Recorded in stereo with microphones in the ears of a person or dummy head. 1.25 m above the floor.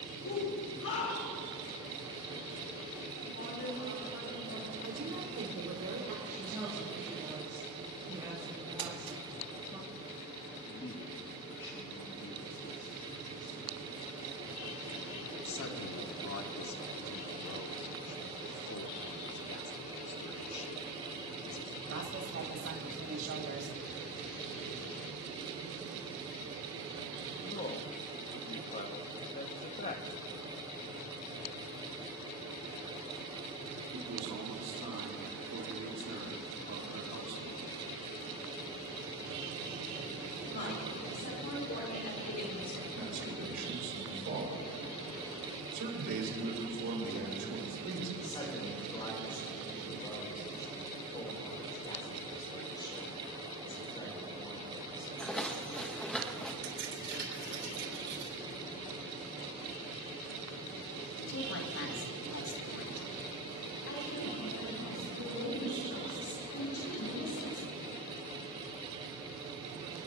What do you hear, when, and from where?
0.2 s a shout: 55° left (ahead or behind), 1.0 m; by 1.4 s 75° left (ahead or behind), 1.5 m
3.2 s a woman speaking: 70° left (ahead or behind), 7 m
4.8 s a woman speaking: 70° right (ahead or behind), 3.5 m
6.3 s a woman speaking: 25° right (ahead or behind), 2.5 m
8.8 s crumpling: 50° right (ahead or behind), 2.5 m
10.7 s a man speaking: 45° left (ahead or behind), 1.9 m
15.4 s a man speaking: 75° left (ahead or behind), 1.1 m
21.9 s a woman speaking: 75° right (ahead or behind), 1.3 m
27.4 s a man speaking: 40° left (ahead or behind), 0.9 m
33.9 s a man speaking: 70° right (ahead or behind), 1.9 m
40.5 s a woman speaking: 60° left (ahead or behind), 3.5 m
42.9 s a man speaking: 65° right (ahead or behind), 4.5 m
48.2 s a man speaking: 25° left (ahead or behind), 4 m
55.2 s a rattle: 5° left (ahead or behind), 1.1 m
56.6 s a crack: 65° right (ahead or behind), 7.5 m
61.2 s a woman speaking: 85° left, 2.5 m
63.9 s a woman speaking: 75° left (ahead or behind), 7 m